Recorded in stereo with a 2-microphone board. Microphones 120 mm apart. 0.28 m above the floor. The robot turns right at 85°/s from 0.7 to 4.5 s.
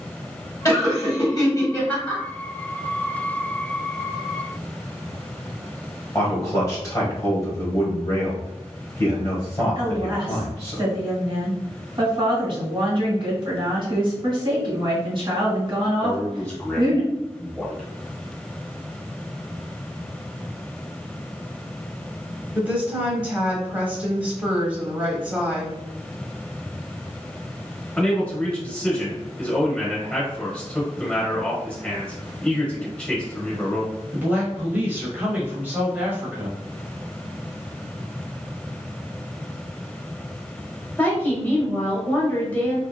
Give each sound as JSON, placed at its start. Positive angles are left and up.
{"t": 0.7, "sound": "laughter", "azimuth_deg": 50, "distance_m": 1.6}
{"t": 6.2, "sound": "a man speaking", "side_deg": 30, "distance_m": 1.6}
{"t": 9.8, "sound": "a woman speaking", "side_deg": -35, "distance_m": 1.8}
{"t": 16.0, "sound": "a man speaking", "side_deg": 10, "distance_m": 1.0}
{"t": 22.6, "sound": "a woman speaking", "side_deg": -15, "distance_m": 1.1}
{"t": 28.0, "sound": "a man speaking", "side_deg": 10, "distance_m": 1.0}
{"t": 34.1, "sound": "a man speaking", "side_deg": -15, "distance_m": 0.9}
{"t": 41.0, "sound": "a woman speaking", "side_deg": 15, "distance_m": 1.0}